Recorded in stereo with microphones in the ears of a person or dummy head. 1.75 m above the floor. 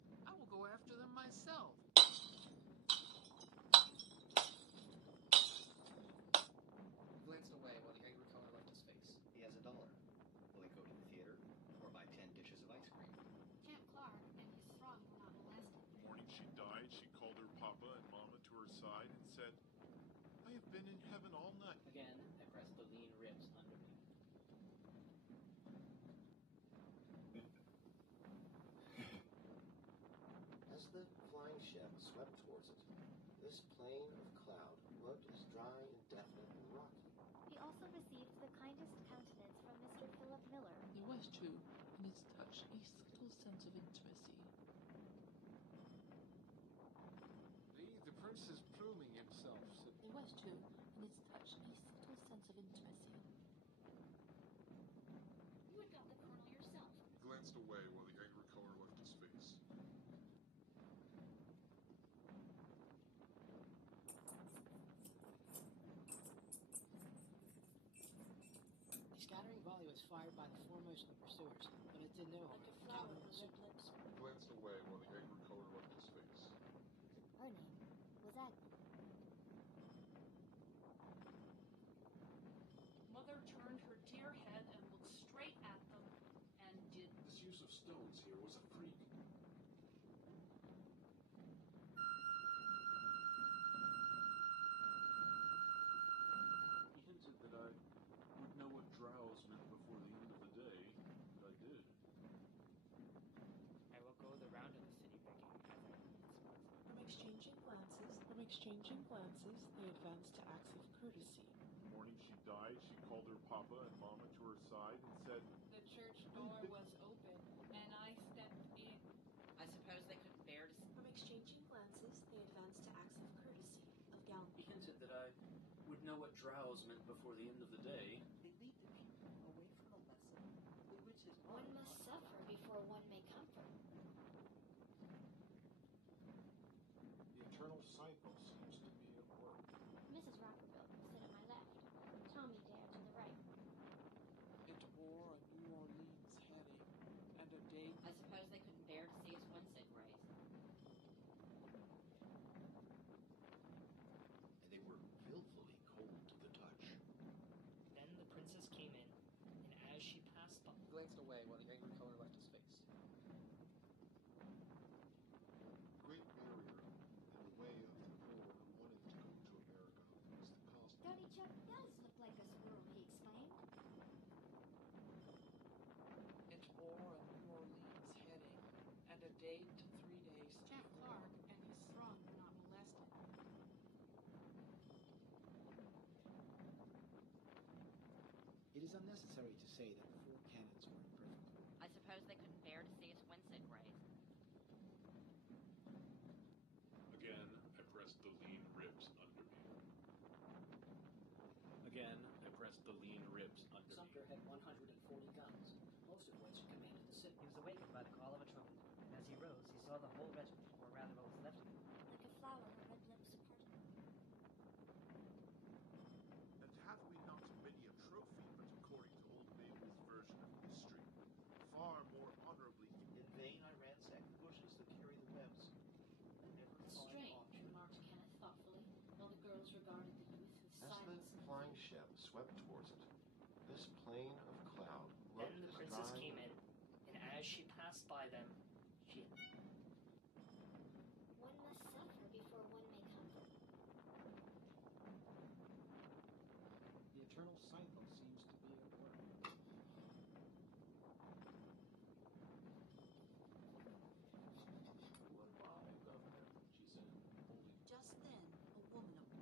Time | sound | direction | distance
0.2 | a woman speaking | 80° right | 0.7 m
2.0 | hammering | 30° right (ahead or behind) | 0.7 m
7.2 | a man speaking | 25° right (ahead or behind) | 3.5 m
9.3 | a man speaking | 10° left (ahead or behind) | 3 m
13.6 | a woman speaking | 15° right (ahead or behind) | 4 m
15.9 | a man speaking | 60° left (ahead or behind) | 0.7 m
21.9 | a man speaking | 15° left (ahead or behind) | 2.5 m
27.3 | laughter | centre (ahead or behind) | 4 m
30.7 | a man speaking | 15° left (ahead or behind) | 5.5 m
37.5 | a woman speaking | 10° right (ahead or behind) | 1.0 m
40.9 | a woman speaking | 85° left | 0.6 m
47.7 | a man speaking | 65° right (ahead or behind) | 1.0 m
50.0 | a woman speaking | 20° right (ahead or behind) | 0.6 m
55.7 | a woman speaking | 40° left (ahead or behind) | 4.5 m
57.1 | a man speaking | 65° right (ahead or behind) | 1.2 m
64.1 | keys jangling | 5° right (ahead or behind) | 4 m
69.1 | a man speaking | 30° right (ahead or behind) | 0.9 m
72.5 | a woman speaking | 25° left (ahead or behind) | 3 m
74.1 | a man speaking | 10° right (ahead or behind) | 1.7 m
77.4 | a woman speaking | 20° left (ahead or behind) | 0.7 m
83.1 | a woman speaking | centre (ahead or behind) | 4 m
87.2 | a man speaking | 15° left (ahead or behind) | 4.5 m
92.0 | a flute | 45° right (ahead or behind) | 0.8 m
96.9 | a man speaking | 20° right (ahead or behind) | 1.1 m
103.9 | a man speaking | 5° right (ahead or behind) | 0.9 m
106.9 | a woman speaking | 75° right (ahead or behind) | 2 m
108.3 | a woman speaking | 30° right (ahead or behind) | 0.8 m
111.8 | a man speaking | 30° right (ahead or behind) | 0.5 m
115.7 | a woman speaking | 30° right (ahead or behind) | 2 m
119.6 | a woman speaking | centre (ahead or behind) | 3.5 m
121.0 | a woman speaking | 85° right | 3 m
124.6 | a man speaking | 10° left (ahead or behind) | 4 m
128.4 | a man speaking | 15° left (ahead or behind) | 3 m
131.5 | a woman speaking | 35° right (ahead or behind) | 3 m
137.3 | a man speaking | 30° right (ahead or behind) | 2.5 m
140.1 | a woman speaking | 40° right (ahead or behind) | 0.8 m
144.7 | a woman speaking | 35° left (ahead or behind) | 0.6 m
148.0 | a woman speaking | 25° right (ahead or behind) | 2 m
154.6 | a man speaking | 40° right (ahead or behind) | 2 m
157.9 | a man speaking | 35° right (ahead or behind) | 1.8 m
160.8 | a man speaking | 25° right (ahead or behind) | 0.7 m
166.0 | a man speaking | 70° right (ahead or behind) | 2 m
171.0 | a woman speaking | 60° left (ahead or behind) | 0.8 m
176.5 | a woman speaking | 5° left (ahead or behind) | 2.5 m
180.7 | a woman speaking | 55° right (ahead or behind) | 1.4 m
188.7 | a man speaking | 60° right (ahead or behind) | 0.8 m
191.8 | a woman speaking | 5° right (ahead or behind) | 0.5 m
197.1 | a man speaking | 50° right (ahead or behind) | 2.5 m
201.8 | a man speaking | 35° right (ahead or behind) | 1.2 m
203.9 | a man speaking | 15° left (ahead or behind) | 5 m
207.4 | a man speaking | 5° left (ahead or behind) | 1.3 m
212.1 | a woman speaking | 10° left (ahead or behind) | 2.5 m
216.6 | a man speaking | 65° right (ahead or behind) | 1.1 m
223.1 | a man speaking | 15° left (ahead or behind) | 4.5 m
226.8 | a woman speaking | 30° right (ahead or behind) | 2.5 m
230.8 | a man speaking | centre (ahead or behind) | 1.8 m
235.4 | a man speaking | 5° right (ahead or behind) | 3.5 m
239.4 | a violin | 5° left (ahead or behind) | 5 m
241.4 | a woman speaking | 30° left (ahead or behind) | 3 m
247.1 | a man speaking | 70° right (ahead or behind) | 0.8 m
249.4 | chopping | 25° left (ahead or behind) | 4 m
255.3 | a man speaking | 20° right (ahead or behind) | 2.0 m
257.9 | a woman speaking | 80° right | 1.3 m